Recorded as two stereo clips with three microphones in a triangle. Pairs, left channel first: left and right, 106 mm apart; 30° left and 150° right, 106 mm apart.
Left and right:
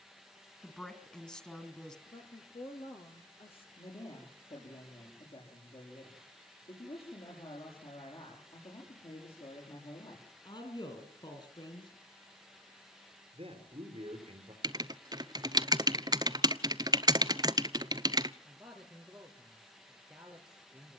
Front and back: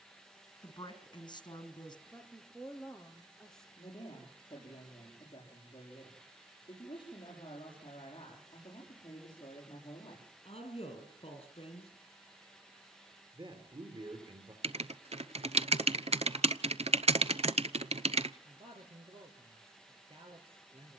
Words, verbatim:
The brick and stone business. But before long, a Madonna, said the young man, addressing Juliet, if you wish to know how I lost my right eye, I shall have to tell you the story of my whole life. Adios, false friends. Then we hear from Simpatico in Galaxy in the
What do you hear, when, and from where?
0.6 s a woman speaking: 15° left, 2.5 m
2.1 s a woman speaking: 115° left, 3 m
3.8 s a man speaking: 70° left, 6 m
10.4 s a man speaking: 50° left, 5.5 m
13.3 s a man speaking: 115° right, 4 m
14.6 s writing: 140° right, 0.8 m
18.4 s a man speaking: 175° right, 3 m